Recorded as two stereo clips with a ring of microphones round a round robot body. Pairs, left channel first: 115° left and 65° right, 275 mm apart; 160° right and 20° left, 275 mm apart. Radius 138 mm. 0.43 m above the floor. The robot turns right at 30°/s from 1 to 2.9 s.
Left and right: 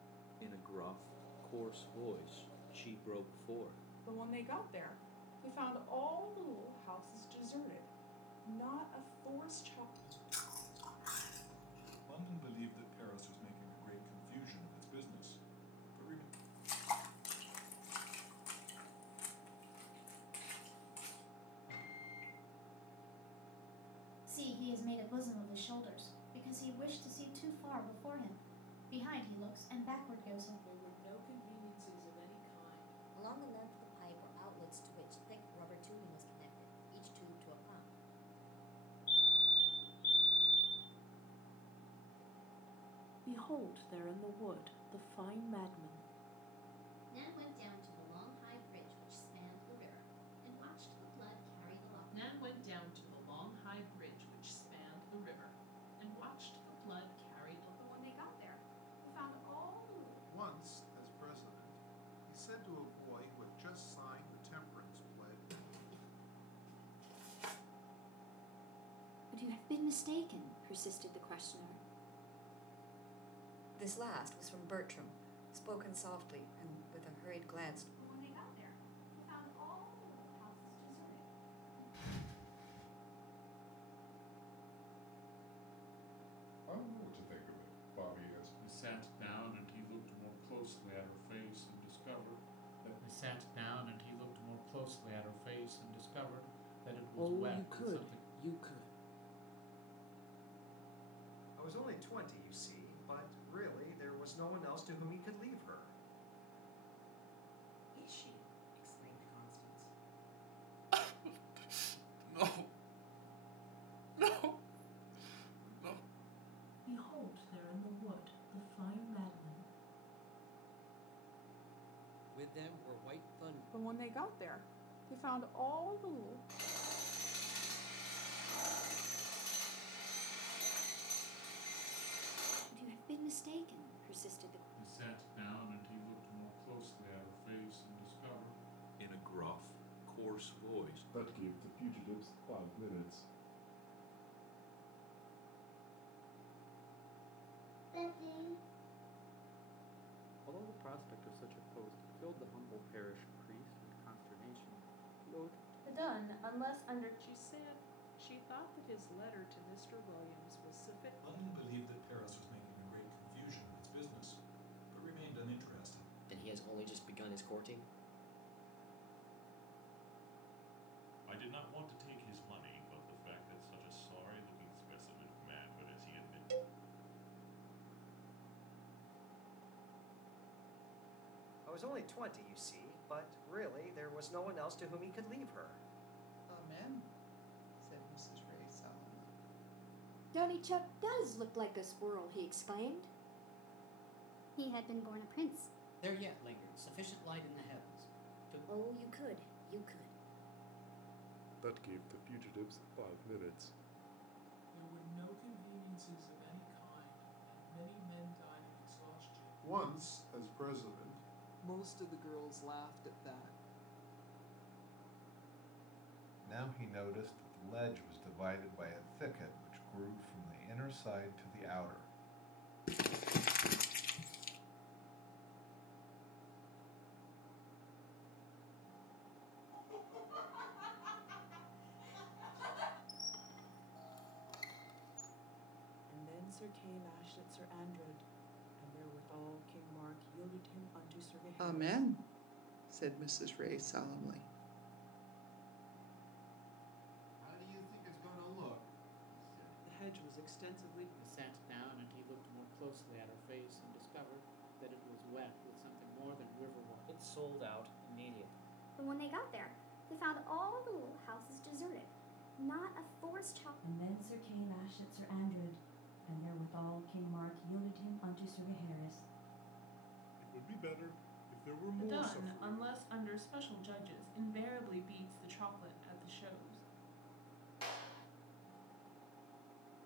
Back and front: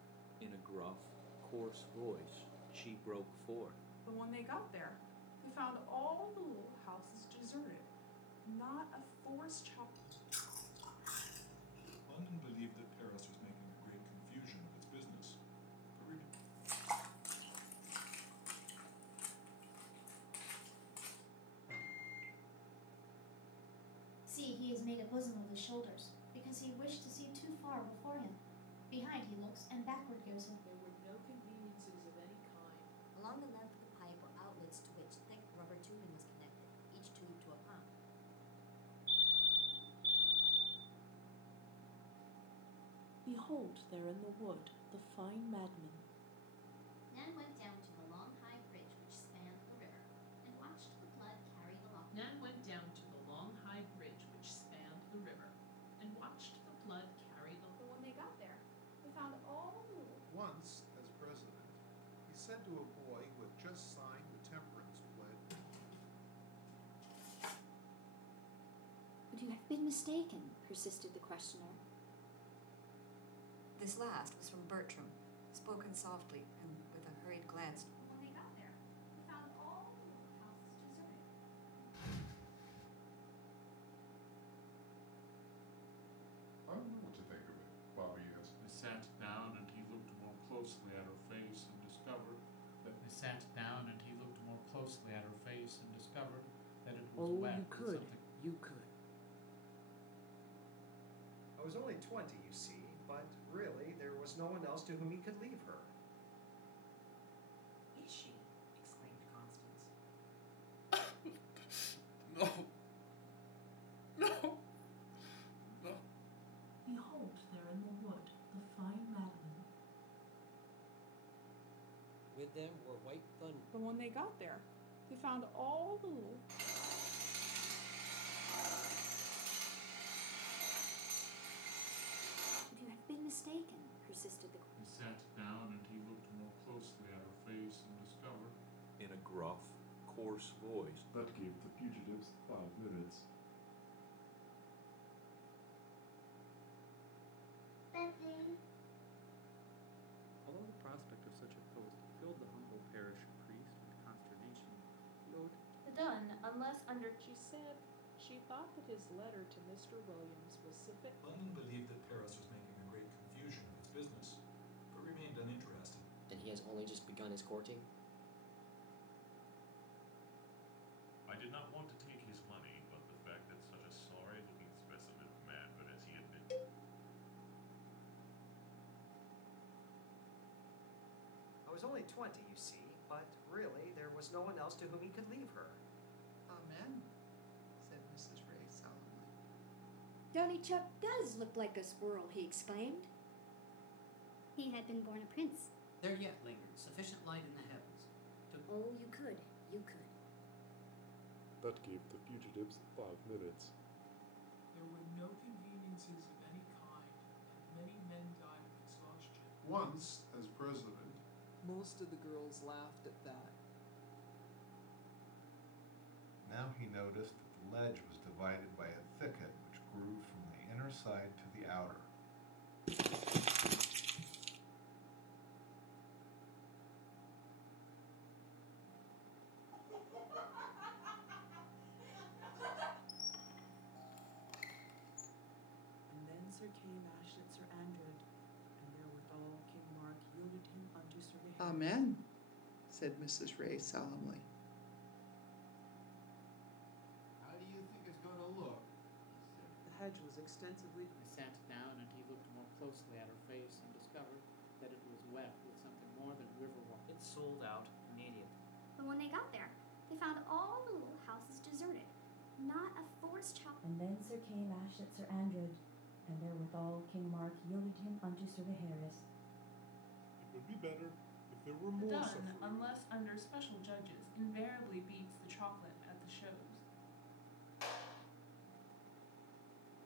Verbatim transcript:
In a gruff, coarse voice, she broke forth. But when they got there, they found all the little houses deserted. Not a forest child. London believed that Paris was making a great confusion of its business. But re- See, he has made a bosom of his shoulders, because he wished to see too far before him. Behind he looks, and backward goes he. There were no conveniences of any kind. Along the length of the pipe were outlets to which thick rubber tubing was connected, each tube to a pump. Behold there in the wood the fine madman. Nan went down to the long high bridge which spanned the river, and watched the blood carry the lock. Nan went down to the long high bridge which spanned the river, and watched the blood carry the. But when they got there, they found all the. Once, as president, he said to a boy who had just signed the temperance pledge, "But you have been mistaken," persisted the questioner. This last was from Bertram, spoken softly and with a hurried glance. But when they got there, they found all the little houses deserted. I don't know what to think of it, Bobby answered. I sat down and he looked more closely at her face and discovered that I sat down and he looked more closely at her face and discovered that it was oh, wet. Oh, you could. Something. You could. I was only twenty, you see, but really there was no one else to whom he could leave her. Is she? Exclaimed Constance. No. No. No. Behold there in the wood the fine madman. With them were white thunder. But when they got there, they found all the little... You have been mistaken, persisted the... I sat down and he looked more closely at her face and discovered, in a gruff, coarse voice, that gave the fugitives five minutes. Becky. Although the prospect of such a post filled the humble parish priest with consternation, he owed done, unless under... She said she thought that his letter to Mister Williams was sufficient. London believed that Paris was making a great confusion of its business, but remained uninterested. Then he has only just begun his courting? I did not want to take his money, but the fact that such a sorry-looking specimen of manhood as he had been... I was only twenty, you see, but really there was no one else to whom he could leave her. Amen, said Missus Ray solemnly. Johnny Chuck does look like a squirrel, he exclaimed. He had been born a prince. There yet lingered sufficient light in the heavens to... Oh, you could, you could. That gave the fugitives five minutes. There were no conveniences of any kind, and many men died of exhaustion. Once, as president... Most of the girls laughed at that. Now he noticed that the ledge was divided by a thicket which grew from the inner side to the outer. And then Sir Kay lashed at Sir Andred, and therewithal King Mark yielded him unto Sir Gaheris. Amen, said Missus Ray solemnly. How do you think it's going to look? He said. The hedge was extensively... I sat down and he looked more closely at her face and discovered that it was wet with something more than river water. It sold out immediately. But when they got there, they found all the little houses deserted. Not a forest child. And then Sir Kay lashed at Sir Andred, and therewithal King Mark yielded him unto Sir Gaheris. It would be better if there were more done, suffering. Unless under special judges, invariably beats the chocolate at the shows.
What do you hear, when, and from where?
0.4 s a man speaking: 55° left, 0.8 m; by 3.8 s 110° left, 0.8 m
4.1 s a woman speaking: 175° left, 2 m
9.9 s chewing: 140° left, 3 m
12.1 s a man speaking: 165° right, 3 m
16.3 s footsteps: 95° left, 1.4 m; by 21.2 s straight behind, 3 m
21.7 s a microwave: 105° left, 2 m
24.3 s a woman speaking: 165° right, 3.5 m
30.6 s a woman speaking: 60° left, 1.6 m
33.1 s a woman speaking: 170° left, 1.6 m
39.1 s a fire alarm: 75° left, 4 m
43.3 s a woman speaking: 40° left, 1.2 m
47.1 s a woman speaking: 135° right, 4 m
52.1 s a woman speaking: 160° left, 3 m
57.8 s a woman speaking: 90° left, 2 m
60.3 s a man speaking: 75° left, 1.9 m
65.5 s a drawer: 155° right, 5 m
69.3 s a woman speaking: 25° right, 1.2 m
73.8 s a woman speaking: 25° left, 1.6 m
78.0 s a woman speaking: 155° left, 3.5 m
81.9 s a thud: 165° left, 4 m
86.7 s a man speaking: 50° left, 2.5 m
88.6 s a man speaking: 55° left, 3 m
93.0 s a man speaking: 130° right, 3 m
97.2 s a woman speaking: 130° left, 0.9 m
101.6 s a man speaking: 75° left, 2 m
107.9 s a woman speaking: 55° left, 3 m
110.9 s crying: 105° right, 0.8 m
116.9 s a woman speaking: 70° left, 6 m
122.3 s a man speaking: 35° right, 1.0 m
123.7 s a woman speaking: 50° left, 0.8 m
126.5 s hammering: 70° left, 5.5 m
132.7 s a woman speaking: 50° right, 1.1 m
134.8 s a man speaking: 55° left, 5 m
139.0 s a man speaking: 100° left, 1.5 m
141.1 s a man speaking: 175° right, 1.8 m
147.9 s a child speaking: 170° right, 5 m
150.5 s a man speaking: 30° left, 1.2 m
155.8 s a woman speaking: 10° left, 1.8 m
157.2 s a woman speaking: 85° left, 0.9 m
161.2 s a man speaking: 170° right, 6 m
166.3 s a man speaking: 80° left, 1.4 m
171.3 s a man speaking: 130° right, 2.5 m
176.5 s a cowbell: 100° right, 1.1 m
181.7 s a man speaking: 160° right, 1.8 m
186.5 s a woman speaking: 45° left, 2 m
190.3 s a woman speaking: 5° right, 1.1 m
194.6 s a woman speaking: 175° left, 1.0 m
196.0 s a man speaking: 175° left, 2 m
198.7 s a woman speaking: 120° right, 1.3 m
201.6 s a man speaking: 40° right, 0.9 m
204.7 s a woman speaking: 145° right, 4 m
209.6 s a man speaking: 145° right, 1.7 m
211.6 s a woman speaking: 160° left, 0.9 m
216.5 s a man speaking: 20° left, 2 m
222.9 s crumpling: 75° left, 0.6 m
229.7 s laughter: 105° left, 2 m
233.1 s a squeak: 175° left, 0.7 m
236.1 s a woman speaking: 20° left, 1.4 m
241.6 s a woman speaking: 110° right, 0.9 m
247.4 s a man speaking: 145° right, 5.5 m
249.9 s a woman speaking: 135° left, 1.4 m
251.2 s a man speaking: 115° right, 1.0 m
257.1 s a man speaking: 135° right, 1.7 m
259.0 s a woman speaking: 30° left, 1.7 m
263.8 s a woman speaking: 105° left, 1.6 m
270.4 s a man speaking: 75° left, 1.4 m
272.0 s a woman speaking: 130° right, 3 m
277.8 s a clap: 175° right, 5 m